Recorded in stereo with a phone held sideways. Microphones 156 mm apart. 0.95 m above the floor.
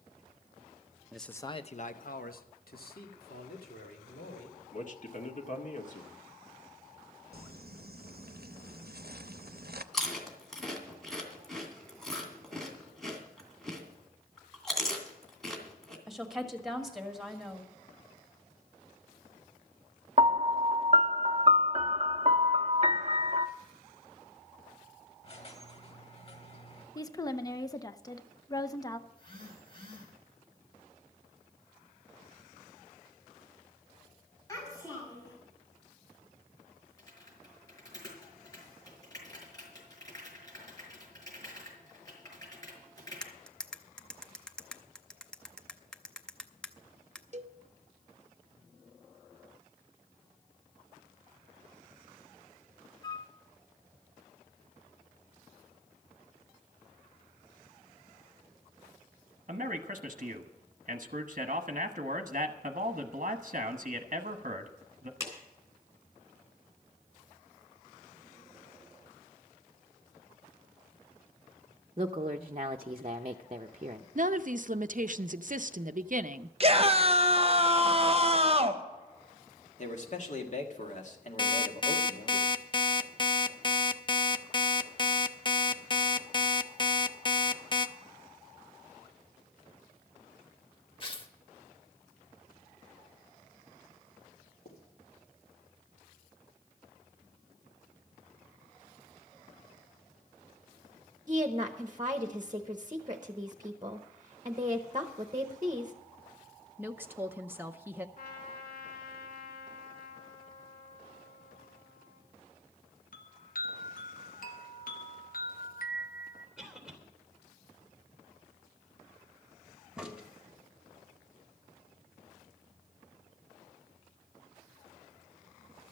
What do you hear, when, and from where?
1.1 s a man speaking: 5° right (ahead or behind), 0.6 m; by 4.6 s 80° left, 3 m
4.7 s a man speaking: 55° left (ahead or behind), 1.7 m
7.3 s crumpling: 90° right, 0.6 m
9.9 s chewing: 5° left (ahead or behind), 2.5 m
16.1 s a woman speaking: centre (ahead or behind), 1.7 m
20.2 s a piano: 45° right (ahead or behind), 0.5 m
25.2 s a squeak: 40° left (ahead or behind), 1.1 m
26.9 s a woman speaking: 25° left (ahead or behind), 0.6 m
29.1 s a phone buzzing: 30° left (ahead or behind), 5 m
34.5 s a child speaking: 20° left (ahead or behind), 6 m
37.0 s typing on a keyboard: 25° left (ahead or behind), 5.5 m
43.2 s cutlery clinking: 5° left (ahead or behind), 0.6 m
47.3 s a cowbell: 50° right (ahead or behind), 0.6 m
53.0 s a flute: 30° left (ahead or behind), 0.5 m
59.5 s a man speaking: 55° right (ahead or behind), 1.0 m
65.2 s a clap: 20° right (ahead or behind), 3.5 m
72.0 s a woman speaking: 40° right (ahead or behind), 0.6 m
74.2 s a woman speaking: 60° right (ahead or behind), 0.5 m
76.6 s a scream: 40° right (ahead or behind), 0.9 m
79.8 s a man speaking: 50° left (ahead or behind), 1.8 m
81.4 s an alarm clock: 30° left (ahead or behind), 0.6 m
91.0 s tearing paper: 35° left (ahead or behind), 0.9 m
94.7 s writing: 75° left (ahead or behind), 2.5 m
101.3 s a woman speaking: 25° right (ahead or behind), 0.9 m
106.8 s a woman speaking: 15° right (ahead or behind), 0.6 m
108.2 s a trumpet: 75° left (ahead or behind), 3 m
113.1 s a chime: 65° left (ahead or behind), 1.0 m
116.6 s a cough: 5° right (ahead or behind), 3 m
120.0 s a crack: 5° right (ahead or behind), 1.2 m